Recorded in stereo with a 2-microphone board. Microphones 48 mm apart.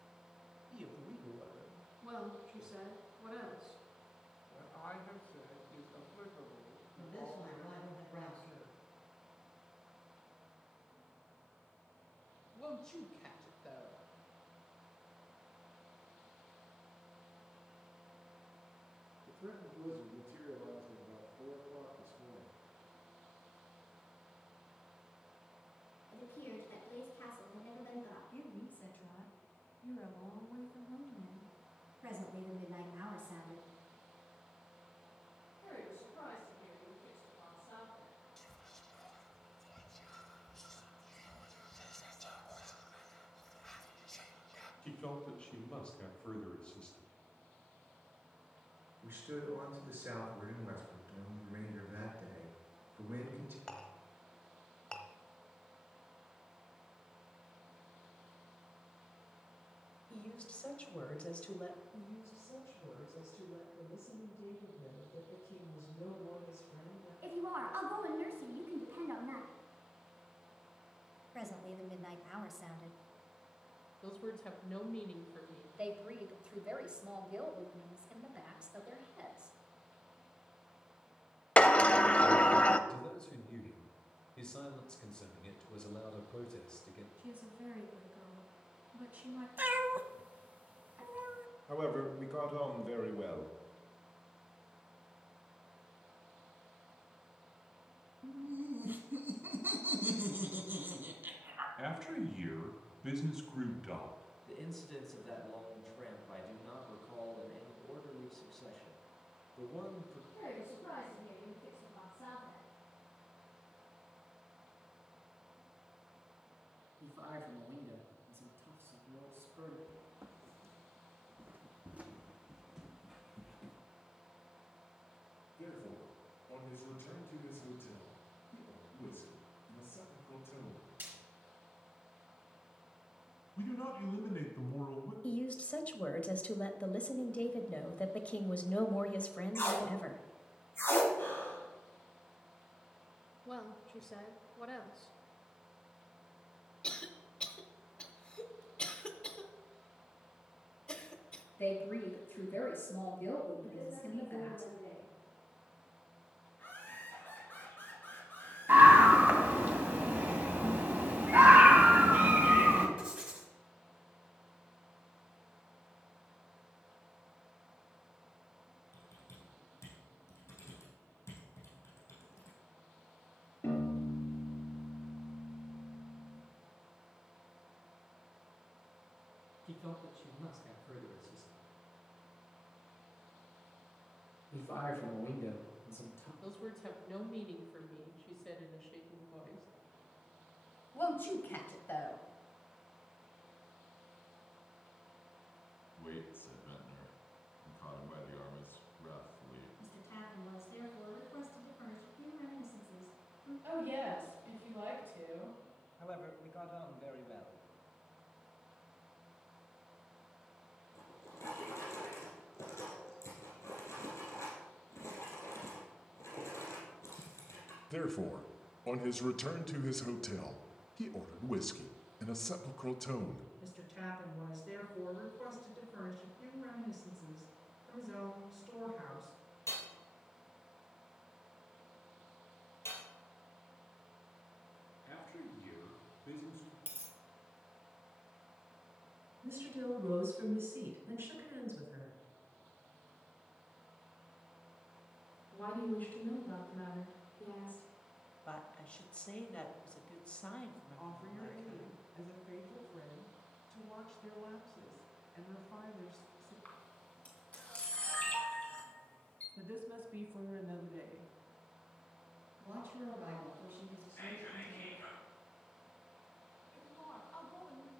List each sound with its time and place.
0.7 s a man speaking: 30° right (ahead or behind), 1.4 m
2.0 s a woman speaking: 20° right (ahead or behind), 3 m
4.5 s a man speaking: 30° left (ahead or behind), 1.7 m
7.0 s a man speaking: 25° left (ahead or behind), 3 m
12.6 s a woman speaking: 10° left (ahead or behind), 1.2 m
19.3 s a man speaking: 55° right (ahead or behind), 2.5 m
26.1 s a woman speaking: 55° left (ahead or behind), 4.5 m
28.3 s a woman speaking: 35° left (ahead or behind), 2 m
32.0 s a woman speaking: 55° right (ahead or behind), 2.5 m
35.6 s a woman speaking: 75° left (ahead or behind), 5.5 m
38.4 s whispering: 5° left (ahead or behind), 1.0 m
44.8 s a man speaking: 20° left (ahead or behind), 1.4 m
49.0 s a man speaking: 60° right (ahead or behind), 4 m
53.7 s a clink: 15° left (ahead or behind), 1.1 m
60.1 s a woman speaking: 25° left (ahead or behind), 1.3 m
61.9 s a woman speaking: 75° left (ahead or behind), 4.5 m
67.2 s a woman speaking: 60° right (ahead or behind), 2 m
71.3 s a woman speaking: 5° right (ahead or behind), 1.1 m
74.0 s a woman speaking: 20° left (ahead or behind), 0.9 m
75.8 s a woman speaking: 25° right (ahead or behind), 1.3 m
81.6 s a sliding door: 30° left (ahead or behind), 0.6 m
82.9 s a man speaking: 15° left (ahead or behind), 1.4 m
87.2 s a woman speaking: 40° right (ahead or behind), 2.5 m
89.6 s a cat meowing: 40° right (ahead or behind), 0.7 m
91.7 s a man speaking: 10° right (ahead or behind), 1.4 m
98.2 s laughter: 50° right (ahead or behind), 2 m
101.8 s a man speaking: 15° right (ahead or behind), 1.2 m
104.5 s a man speaking: 5° left (ahead or behind), 2.5 m
110.3 s a woman speaking: 70° left (ahead or behind), 4 m
117.0 s a man speaking: 65° right (ahead or behind), 3.5 m
119.9 s footsteps: 80° right, 1.5 m; by 123.8 s 5° left (ahead or behind), 1.8 m
125.6 s a man speaking: 55° left (ahead or behind), 4.5 m
131.0 s frying: 50° right (ahead or behind), 3.5 m
133.6 s a man speaking: 55° left (ahead or behind), 2 m
135.2 s a woman speaking: 30° left (ahead or behind), 1.0 m
139.6 s tape being pulled: 55° left (ahead or behind), 2 m
141.2 s breathing: 50° left (ahead or behind), 6 m
143.4 s a woman speaking: 10° left (ahead or behind), 1.0 m
146.8 s a cough: 20° left (ahead or behind), 1.0 m
151.6 s a woman speaking: 45° left (ahead or behind), 4.5 m
153.6 s a woman speaking: 60° left (ahead or behind), 5 m
156.6 s laughter: 45° left (ahead or behind), 4 m
158.7 s a scream: 50° right (ahead or behind), 2 m
163.0 s writing: 25° right (ahead or behind), 3 m
168.9 s typing on a keyboard: 80° left, 4 m
173.6 s a piano: 60° left (ahead or behind), 4 m
179.7 s a man speaking: 10° right (ahead or behind), 2.5 m
184.5 s a man speaking: 65° left (ahead or behind), 4.5 m
186.4 s a woman speaking: 10° left (ahead or behind), 1.5 m
190.9 s a woman speaking: 45° left (ahead or behind), 1.9 m
196.0 s a man speaking: 55° left (ahead or behind), 1.7 m
199.8 s a woman speaking: 70° left (ahead or behind), 4.5 m
203.6 s a woman speaking: 60° right (ahead or behind), 4.5 m
206.0 s a man speaking: 15° left (ahead or behind), 1.5 m
210.9 s a drawer: 85° left, 3.5 m
217.9 s a man speaking: 5° left (ahead or behind), 0.9 m
223.6 s a woman speaking: 5° right (ahead or behind), 3 m
229.7 s hammering: 80° left, 2.5 m
235.1 s a man speaking: 60° left (ahead or behind), 3.5 m
236.9 s a dropped coin: 45° right (ahead or behind), 2.0 m
239.4 s a woman speaking: 65° right (ahead or behind), 3.5 m
245.5 s a woman speaking: 35° left (ahead or behind), 4 m
248.4 s a woman speaking: 25° left (ahead or behind), 1.4 m
251.0 s a woman speaking: 10° left (ahead or behind), 2.5 m
256.6 s a camera shutter: 30° left (ahead or behind), 2.5 m
259.6 s a woman speaking: 45° right (ahead or behind), 1.8 m
262.6 s a woman speaking: 60° right (ahead or behind), 4.5 m
264.1 s whispering: 50° left (ahead or behind), 5.5 m
266.7 s a woman speaking: 25° left (ahead or behind), 2.5 m